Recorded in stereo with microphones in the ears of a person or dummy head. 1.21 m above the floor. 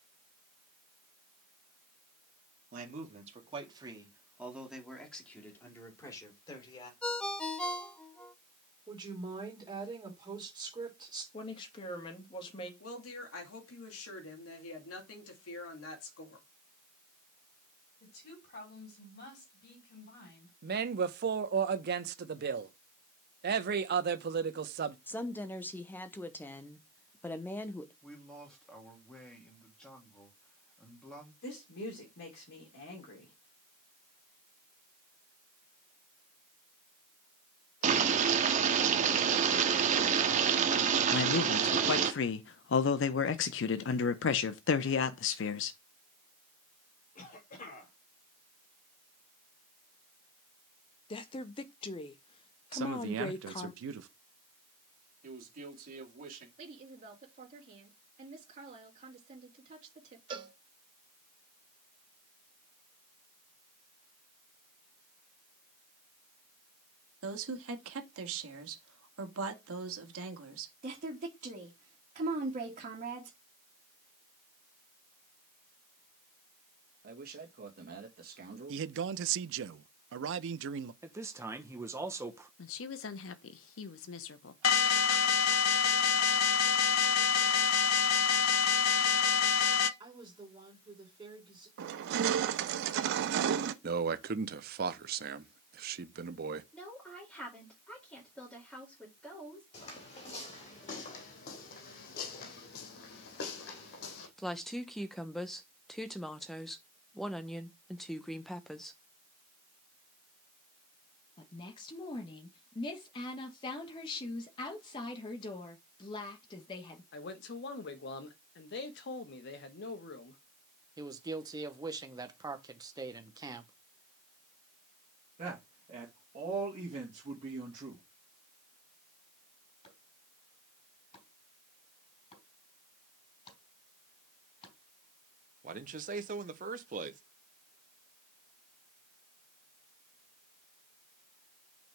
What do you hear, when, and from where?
2.7 s a man speaking: 55° right (ahead or behind), 2 m; by 6.9 s 25° left (ahead or behind), 3.5 m
7.0 s a ringtone: 5° left (ahead or behind), 0.8 m
8.9 s a woman speaking: 15° right (ahead or behind), 3 m
11.3 s a woman speaking: 25° left (ahead or behind), 2.0 m
12.8 s a woman speaking: 75° left (ahead or behind), 2.5 m
18.0 s a woman speaking: 60° left (ahead or behind), 4 m
20.6 s a man speaking: 45° right (ahead or behind), 0.8 m
25.1 s a woman speaking: 15° left (ahead or behind), 0.7 m
28.0 s a man speaking: 10° left (ahead or behind), 2.5 m
31.4 s a woman speaking: 65° left (ahead or behind), 3 m
37.8 s boiling: 50° right (ahead or behind), 1.1 m
41.1 s a man speaking: 65° left (ahead or behind), 0.6 m
47.1 s a cough: 50° left (ahead or behind), 2.5 m
51.1 s a woman speaking: 30° left (ahead or behind), 0.6 m
52.7 s a man speaking: 80° right, 0.6 m
55.2 s a man speaking: 40° right (ahead or behind), 1.9 m
56.6 s a woman speaking: 50° right (ahead or behind), 2.5 m
60.3 s a cowbell: 30° right (ahead or behind), 1.0 m
67.2 s a woman speaking: 85° right, 1.7 m
70.8 s a woman speaking: 35° right (ahead or behind), 2 m
77.0 s a man speaking: 40° right (ahead or behind), 1.6 m
78.7 s a man speaking: 75° right (ahead or behind), 0.6 m
81.0 s a man speaking: 10° right (ahead or behind), 1.0 m
82.6 s a woman speaking: 70° left (ahead or behind), 0.8 m
84.6 s an alarm: 85° left, 0.7 m
90.0 s a woman speaking: 20° right (ahead or behind), 3.5 m
91.8 s crushing: 60° right (ahead or behind), 0.6 m
93.8 s a man speaking: 50° right (ahead or behind), 0.6 m
96.7 s a woman speaking: 10° left (ahead or behind), 2.5 m
99.7 s footsteps: 35° left (ahead or behind), 3.5 m; by 104.3 s 65° left (ahead or behind), 3 m
104.4 s a woman speaking: 10° left (ahead or behind), 0.7 m
111.4 s a woman speaking: 25° left (ahead or behind), 1.2 m
117.1 s a man speaking: 65° left (ahead or behind), 1.2 m
121.0 s a man speaking: 10° right (ahead or behind), 0.7 m
125.4 s a man speaking: 30° right (ahead or behind), 1.8 m
129.8 s chopping: 30° left (ahead or behind), 3.5 m
135.6 s a man speaking: 35° right (ahead or behind), 0.7 m